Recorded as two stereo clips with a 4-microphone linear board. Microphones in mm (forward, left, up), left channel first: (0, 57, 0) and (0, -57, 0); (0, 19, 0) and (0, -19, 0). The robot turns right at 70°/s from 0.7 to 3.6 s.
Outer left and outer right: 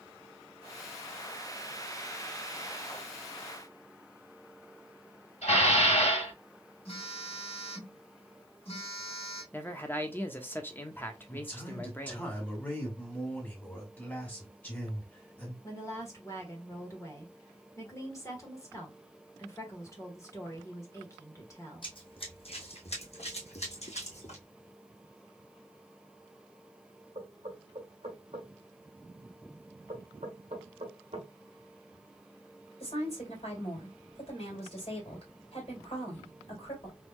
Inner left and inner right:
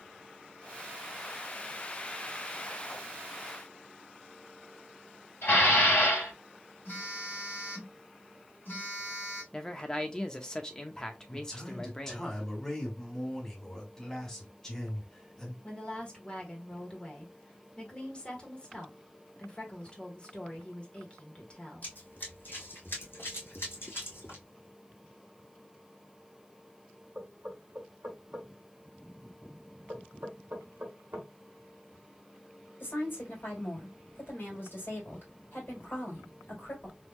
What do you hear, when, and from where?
5.4 s dishes clattering: 75° left (ahead or behind), 2 m
6.8 s a phone buzzing: 60° left (ahead or behind), 1.9 m
9.5 s a man speaking: 20° left (ahead or behind), 0.6 m
11.3 s a man speaking: 15° left (ahead or behind), 1.7 m
15.6 s a woman speaking: 25° left (ahead or behind), 1.4 m
21.8 s running footsteps: 50° left (ahead or behind), 1.7 m; by 24.4 s 75° left (ahead or behind), 2 m
27.1 s knocking: 65° right (ahead or behind), 1.3 m
32.8 s a woman speaking: 60° left (ahead or behind), 2.5 m